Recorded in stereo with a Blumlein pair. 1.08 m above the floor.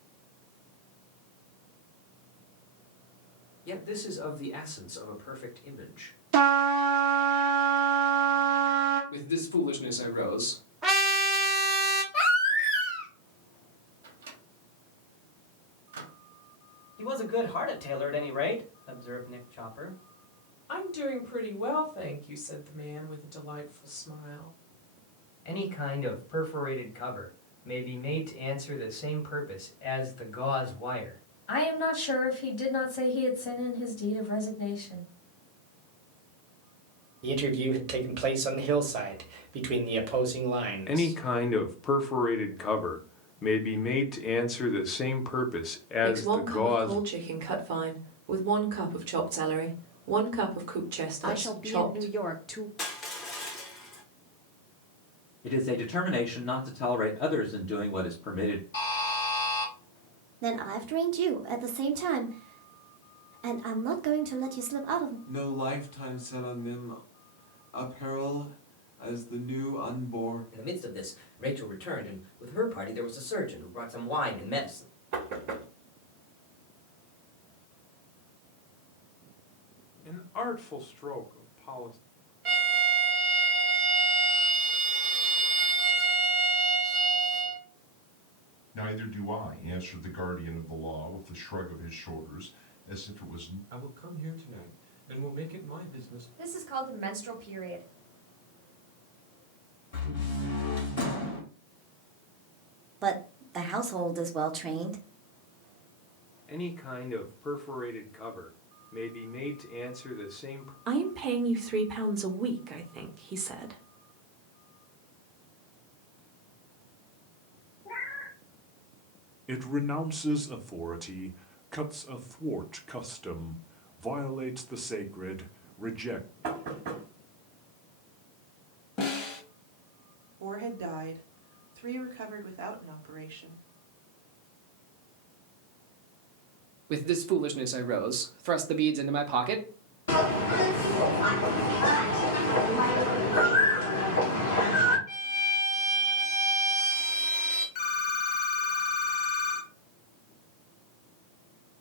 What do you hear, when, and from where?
3.6 s a man speaking: 50° left, 1.1 m
6.3 s a trumpet: 45° right, 0.7 m
9.1 s a man speaking: 70° left, 0.9 m
10.8 s a trumpet: 10° right, 0.7 m
12.1 s a baby crying: 45° left, 0.9 m
14.0 s a microwave: 65° right, 0.6 m
17.0 s a man speaking: 45° left, 1.2 m
20.7 s a woman speaking: 40° left, 1.2 m
25.4 s a man speaking: 45° left, 1.4 m
31.5 s a woman speaking: 45° left, 1.4 m
37.2 s a man speaking: 40° right, 0.9 m
40.9 s a man speaking: 30° left, 0.6 m
46.0 s a woman speaking: 50° right, 0.8 m
51.2 s a woman speaking: 5° left, 0.5 m
52.8 s crushing: 20° left, 0.7 m
55.4 s a man speaking: 35° left, 0.7 m
58.7 s a buzzer: 65° left, 1.0 m
60.4 s a woman speaking: 45° right, 0.7 m
65.3 s a man speaking: 55° left, 1.2 m
70.5 s a man speaking: 40° left, 1.1 m
75.1 s knocking: 40° right, 0.8 m
80.0 s a man speaking: 30° left, 0.7 m
82.5 s a violin: 40° right, 0.8 m
88.7 s a man speaking: 45° left, 1.4 m
93.7 s a man speaking: 60° right, 1.1 m
96.4 s a woman speaking: 45° right, 1.0 m
99.9 s a door slam: 60° left, 1.1 m
103.0 s a woman speaking: 25° right, 0.6 m
106.5 s a man speaking: 25° left, 0.7 m
110.9 s a woman speaking: 25° right, 0.7 m
117.8 s a cat meowing: 35° left, 0.9 m
119.5 s a man speaking: 5° right, 0.6 m
126.4 s knocking: 45° right, 1.0 m
129.0 s a snare drum: 25° left, 1.0 m
130.4 s a woman speaking: 60° right, 0.7 m
136.9 s a man speaking: 45° right, 0.5 m
140.1 s a bird: 65° left, 1.2 m
145.1 s a violin: 45° left, 1.4 m
147.8 s a phone ringing: 35° left, 1.0 m